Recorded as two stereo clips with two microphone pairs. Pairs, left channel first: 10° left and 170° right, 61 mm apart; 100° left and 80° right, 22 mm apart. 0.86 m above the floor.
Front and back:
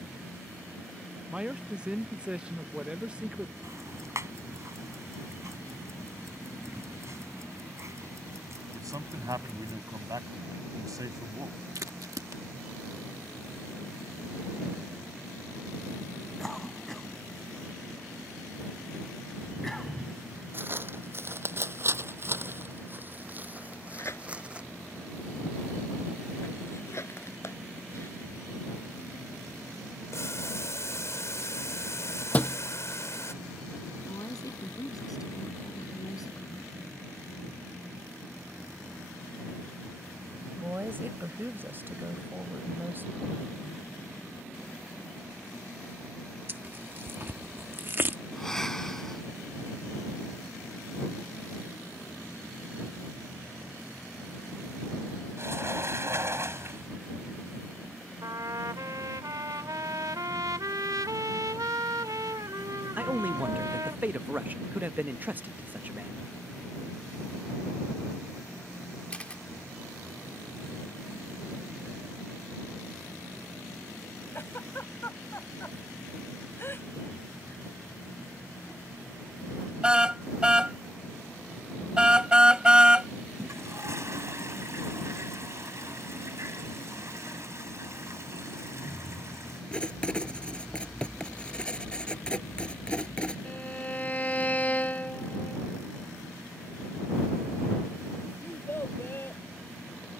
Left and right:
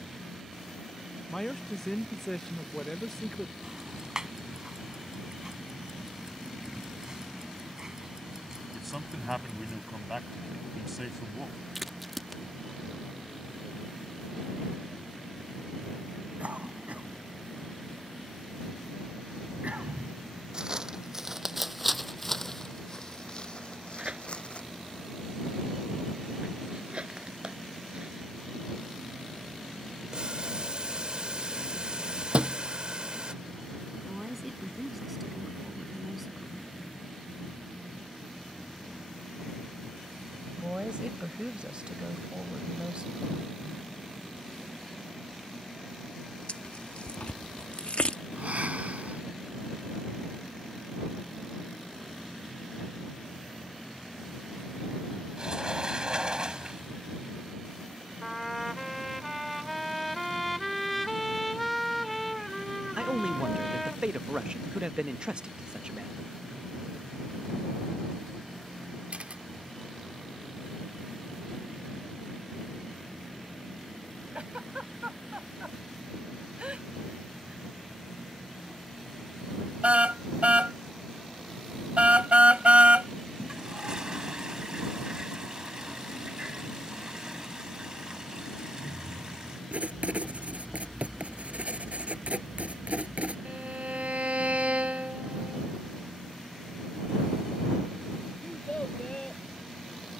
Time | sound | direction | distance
1.3 | a man speaking | 150° left | ?
3.6 | ticking | 135° right | ?
8.7 | a man speaking | 160° right | ?
11.8 | a crack | 165° right | ?
16.4 | a cough | 75° right | ?
20.5 | footsteps | 130° right | ?
23.6 | tearing paper | 35° right | ?
30.1 | boiling | 30° right | ?
32.3 | a thud | 50° right | ?
34.0 | a woman speaking | 10° left | ?
40.6 | a woman speaking | 120° right | ?
46.5 | tearing paper | 135° left | ?
48.3 | breathing | 75° right | ?
55.4 | a sliding door | 130° right | ?
58.2 | a trumpet | 170° right | ?
63.0 | a man speaking | 115° right | ?
69.1 | a camera shutter | 60° right | ?
74.3 | a giggle | 40° right | ?
79.8 | a car horn | 95° right | ?
83.4 | a toilet flushing | 135° right | ?
89.7 | writing | 65° right | ?
93.5 | a violin | 55° right | ?
98.4 | a child speaking | 60° left | ?